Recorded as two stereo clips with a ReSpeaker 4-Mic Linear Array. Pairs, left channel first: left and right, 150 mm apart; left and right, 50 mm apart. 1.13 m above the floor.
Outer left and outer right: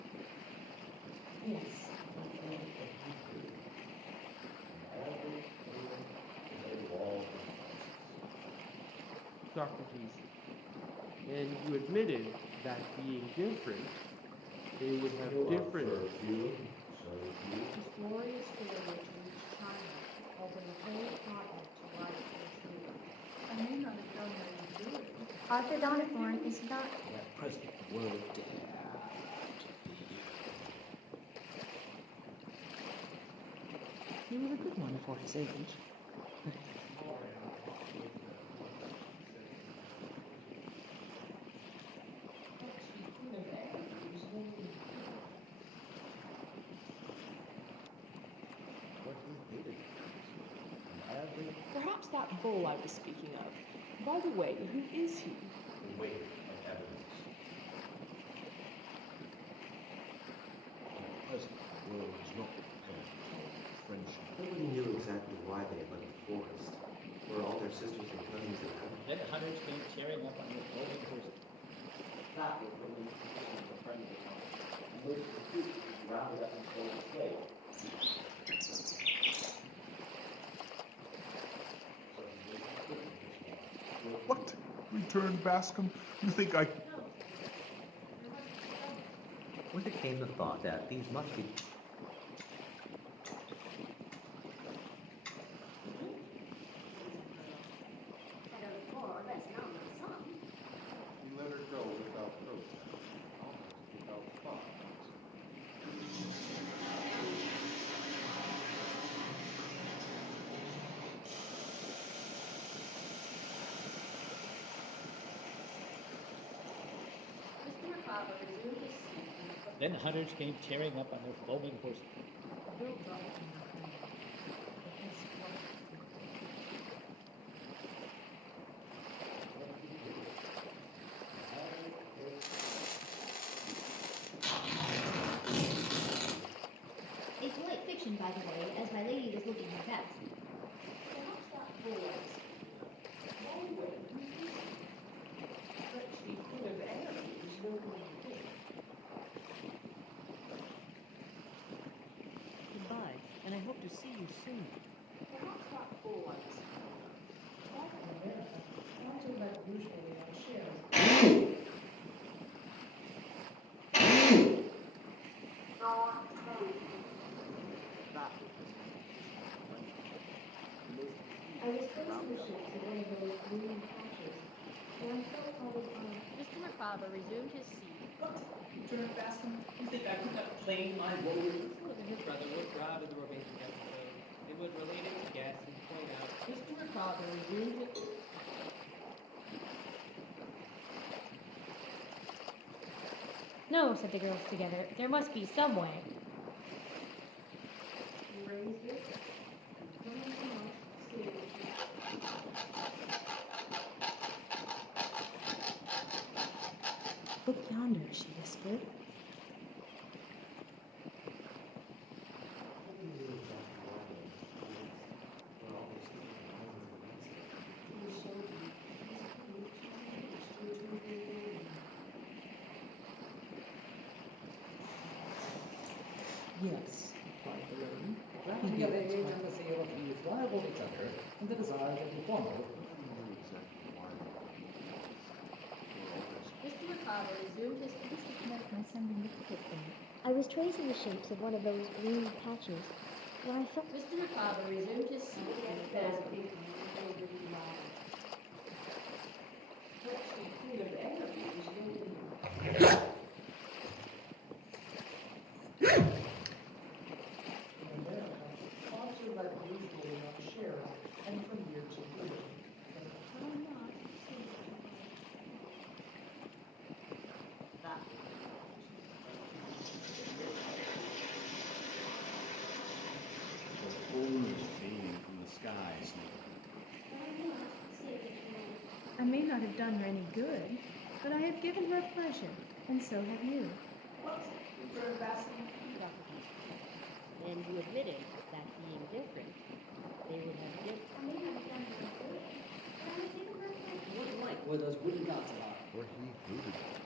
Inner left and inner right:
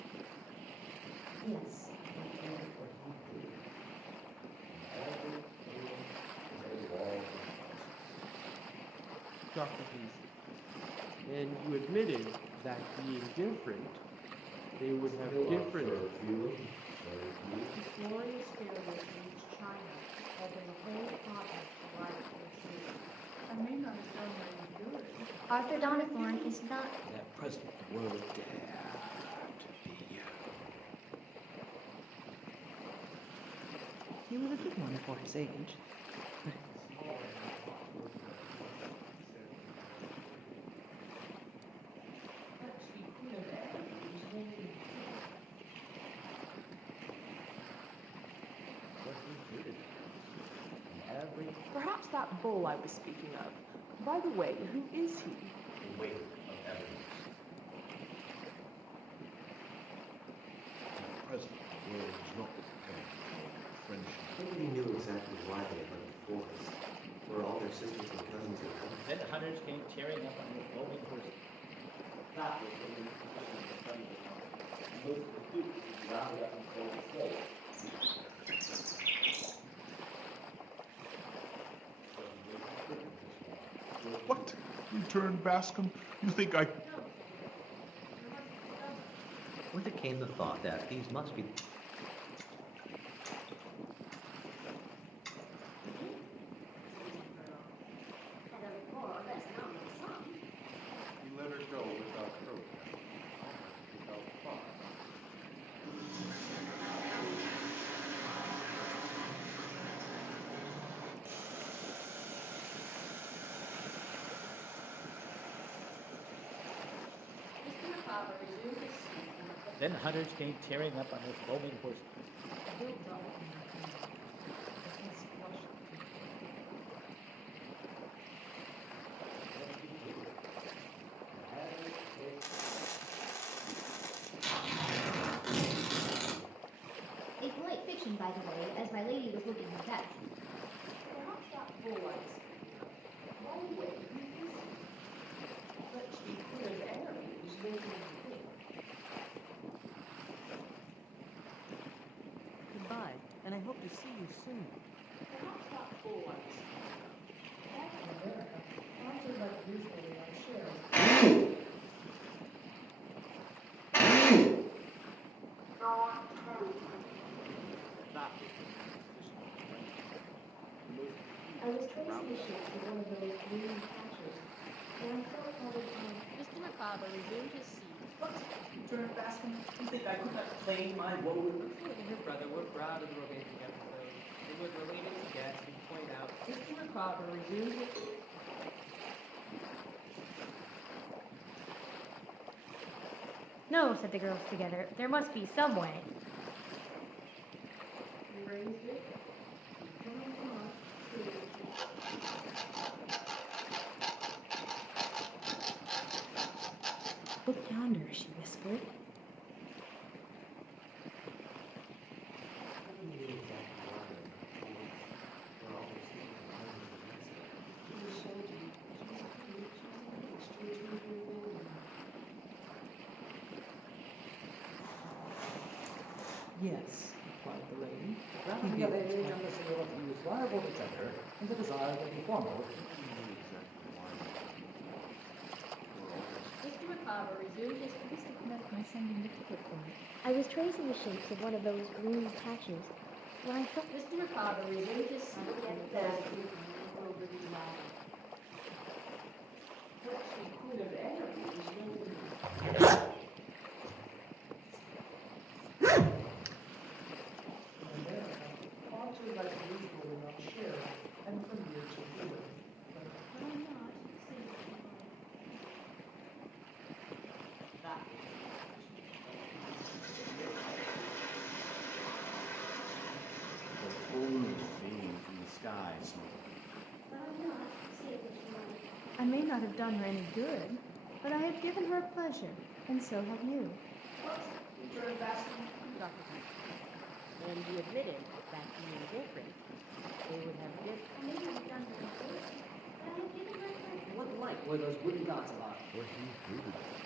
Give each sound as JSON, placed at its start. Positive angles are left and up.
{"t": 1.4, "sound": "a woman speaking", "side_deg": -10, "distance_m": 4.5}
{"t": 2.8, "sound": "a man speaking", "side_deg": -15, "distance_m": 4.5}
{"t": 9.6, "sound": "a man speaking", "side_deg": 0, "distance_m": 0.7}
{"t": 15.1, "sound": "a man speaking", "side_deg": 15, "distance_m": 3.5}
{"t": 17.8, "sound": "a woman speaking", "side_deg": -30, "distance_m": 1.1}
{"t": 23.5, "sound": "a woman speaking", "side_deg": -10, "distance_m": 2.5}
{"t": 25.5, "sound": "a woman speaking", "side_deg": 15, "distance_m": 1.1}
{"t": 27.0, "sound": "a man speaking", "side_deg": 15, "distance_m": 1.3}
{"t": 28.3, "sound": "whispering", "side_deg": 35, "distance_m": 0.7}
{"t": 34.3, "sound": "a woman speaking", "side_deg": -25, "distance_m": 0.7}
{"t": 36.7, "sound": "a man speaking", "side_deg": 15, "distance_m": 7.0}
{"t": 42.5, "sound": "a woman speaking", "side_deg": -35, "distance_m": 5.0}
{"t": 49.0, "sound": "a man speaking", "side_deg": -25, "distance_m": 0.9}
{"t": 51.7, "sound": "a woman speaking", "side_deg": -45, "distance_m": 0.7}
{"t": 55.8, "sound": "a man speaking", "side_deg": 30, "distance_m": 5.0}
{"t": 60.9, "sound": "a man speaking", "side_deg": -30, "distance_m": 1.4}
{"t": 64.4, "sound": "a man speaking", "side_deg": -5, "distance_m": 3.0}
{"t": 69.1, "sound": "a man speaking", "side_deg": -35, "distance_m": 1.6}
{"t": 72.3, "sound": "a man speaking", "side_deg": 35, "distance_m": 5.0}
{"t": 77.7, "sound": "a bird", "side_deg": -60, "distance_m": 3.0}
{"t": 82.1, "sound": "a man speaking", "side_deg": 0, "distance_m": 5.5}
{"t": 84.3, "sound": "a man speaking", "side_deg": 20, "distance_m": 0.6}
{"t": 86.8, "sound": "a woman speaking", "side_deg": 30, "distance_m": 6.0}
{"t": 89.7, "sound": "a man speaking", "side_deg": 15, "distance_m": 1.1}
{"t": 91.6, "sound": "a splash", "side_deg": 10, "distance_m": 2.0}
{"t": 95.8, "sound": "a woman speaking", "side_deg": 10, "distance_m": 3.5}
{"t": 101.2, "sound": "a man speaking", "side_deg": -30, "distance_m": 1.7}
{"t": 105.8, "sound": "a toilet flushing", "side_deg": -50, "distance_m": 4.5}
{"t": 111.2, "sound": "boiling", "side_deg": -50, "distance_m": 1.7}
{"t": 117.6, "sound": "a woman speaking", "side_deg": -10, "distance_m": 3.0}
{"t": 119.8, "sound": "a man speaking", "side_deg": -50, "distance_m": 0.6}
{"t": 122.7, "sound": "a woman speaking", "side_deg": 15, "distance_m": 1.4}
{"t": 129.6, "sound": "a man speaking", "side_deg": -45, "distance_m": 2.5}
{"t": 132.4, "sound": "frying", "side_deg": 65, "distance_m": 1.4}
{"t": 134.4, "sound": "tearing paper", "side_deg": 5, "distance_m": 3.5}
{"t": 137.4, "sound": "a woman speaking", "side_deg": 45, "distance_m": 1.3}
{"t": 141.1, "sound": "a woman speaking", "side_deg": -40, "distance_m": 6.0}
{"t": 145.9, "sound": "a woman speaking", "side_deg": 10, "distance_m": 5.0}
{"t": 152.7, "sound": "a man speaking", "side_deg": 50, "distance_m": 0.6}
{"t": 155.3, "sound": "a woman speaking", "side_deg": -15, "distance_m": 3.0}
{"t": 158.0, "sound": "a woman speaking", "side_deg": -80, "distance_m": 5.0}
{"t": 160.9, "sound": "a drill", "side_deg": 45, "distance_m": 2.0}
{"t": 165.8, "sound": "a sliding door", "side_deg": -15, "distance_m": 0.8}
{"t": 168.1, "sound": "a man speaking", "side_deg": -20, "distance_m": 1.1}
{"t": 171.6, "sound": "a woman speaking", "side_deg": 15, "distance_m": 6.0}
{"t": 176.4, "sound": "a woman speaking", "side_deg": 5, "distance_m": 0.6}
{"t": 178.2, "sound": "a man speaking", "side_deg": -85, "distance_m": 5.0}
{"t": 181.6, "sound": "a man speaking", "side_deg": 50, "distance_m": 1.5}
{"t": 186.5, "sound": "a woman speaking", "side_deg": 50, "distance_m": 1.3}
{"t": 187.9, "sound": "a cowbell", "side_deg": -45, "distance_m": 2.5}
{"t": 193.7, "sound": "a woman speaking", "side_deg": 35, "distance_m": 0.8}
{"t": 198.3, "sound": "a woman speaking", "side_deg": 25, "distance_m": 6.5}
{"t": 200.0, "sound": "a woman speaking", "side_deg": -25, "distance_m": 5.5}
{"t": 201.7, "sound": "an alarm clock", "side_deg": 10, "distance_m": 1.0}
{"t": 207.5, "sound": "a woman speaking", "side_deg": 25, "distance_m": 0.7}
{"t": 212.8, "sound": "a man speaking", "side_deg": -35, "distance_m": 4.5}
{"t": 217.9, "sound": "a woman speaking", "side_deg": 15, "distance_m": 3.5}
{"t": 224.8, "sound": "footsteps", "side_deg": 40, "distance_m": 3.5}
{"t": 226.6, "sound": "a woman speaking", "side_deg": -30, "distance_m": 1.3}
{"t": 228.3, "sound": "a man speaking", "side_deg": -65, "distance_m": 1.7}
{"t": 232.8, "sound": "a man speaking", "side_deg": 30, "distance_m": 1.4}
{"t": 236.6, "sound": "a woman speaking", "side_deg": 20, "distance_m": 2.0}
{"t": 238.0, "sound": "a woman speaking", "side_deg": -10, "distance_m": 0.6}
{"t": 240.2, "sound": "a woman speaking", "side_deg": 30, "distance_m": 0.5}
{"t": 243.9, "sound": "a woman speaking", "side_deg": -70, "distance_m": 2.0}
{"t": 245.3, "sound": "a woman speaking", "side_deg": -60, "distance_m": 3.5}
{"t": 250.0, "sound": "a woman speaking", "side_deg": -35, "distance_m": 7.0}
{"t": 252.4, "sound": "a zipper", "side_deg": -75, "distance_m": 0.7}
{"t": 257.8, "sound": "a woman speaking", "side_deg": -15, "distance_m": 7.0}
{"t": 263.3, "sound": "a woman speaking", "side_deg": 25, "distance_m": 2.5}
{"t": 267.8, "sound": "a man speaking", "side_deg": 5, "distance_m": 4.5}
{"t": 269.5, "sound": "a toilet flushing", "side_deg": 50, "distance_m": 1.1}
{"t": 273.8, "sound": "a man speaking", "side_deg": 70, "distance_m": 1.5}
{"t": 277.1, "sound": "a woman speaking", "side_deg": -35, "distance_m": 7.0}
{"t": 279.2, "sound": "a woman speaking", "side_deg": 75, "distance_m": 0.8}
{"t": 284.2, "sound": "a man speaking", "side_deg": -10, "distance_m": 3.5}
{"t": 286.0, "sound": "a man speaking", "side_deg": -50, "distance_m": 0.7}
{"t": 291.1, "sound": "a woman speaking", "side_deg": 25, "distance_m": 5.0}
{"t": 294.1, "sound": "a man speaking", "side_deg": -60, "distance_m": 2.5}
{"t": 295.9, "sound": "a man speaking", "side_deg": 5, "distance_m": 0.7}